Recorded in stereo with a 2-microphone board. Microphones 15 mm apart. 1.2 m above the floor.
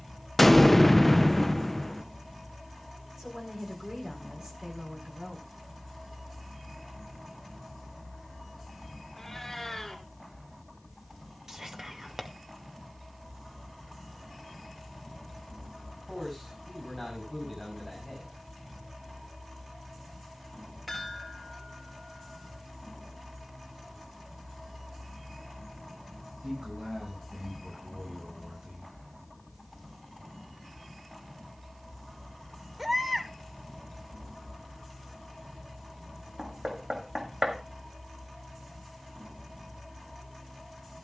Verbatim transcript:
So when they had agreed on this, they lowered the rope. Of course, we were not included under that head. Be glad to think what boy you are worthy.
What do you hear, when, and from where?
0.4 s an explosion: 15° left (ahead or behind), 0.5 m
3.2 s a woman speaking: 40° right (ahead or behind), 4.5 m
9.2 s a cat meowing: 10° left (ahead or behind), 4 m
11.5 s whispering: 35° right (ahead or behind), 2 m
16.1 s a man speaking: 10° right (ahead or behind), 7 m
20.9 s a chime: 10° right (ahead or behind), 5.5 m
26.4 s a man speaking: 85° right, 8 m
32.8 s a baby crying: 15° right (ahead or behind), 1.4 m
36.4 s knocking: 65° right (ahead or behind), 1.9 m